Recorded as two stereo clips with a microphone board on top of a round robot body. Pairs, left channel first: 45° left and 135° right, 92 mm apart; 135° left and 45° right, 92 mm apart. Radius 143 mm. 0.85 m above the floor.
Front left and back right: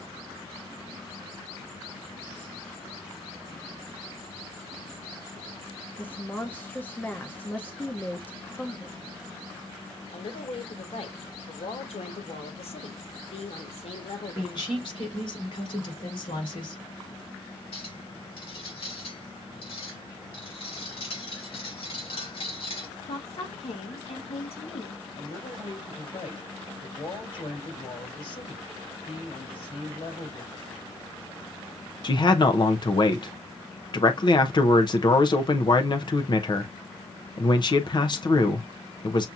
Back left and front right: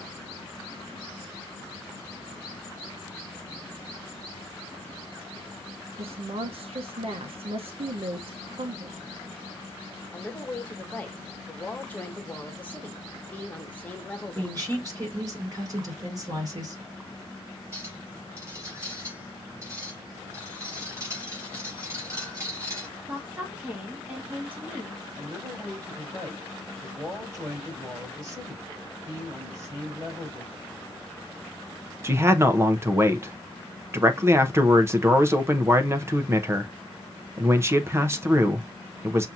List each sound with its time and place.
6.0 s a woman speaking: 25° right, 0.9 m
10.1 s a woman speaking: 60° left, 1.5 m
14.3 s a woman speaking: 10° left, 4 m
17.7 s a clink: 20° left, 4.5 m
23.1 s a woman speaking: 30° left, 1.4 m
25.2 s a woman speaking: 15° left, 4 m
32.0 s a man speaking: 15° left, 0.8 m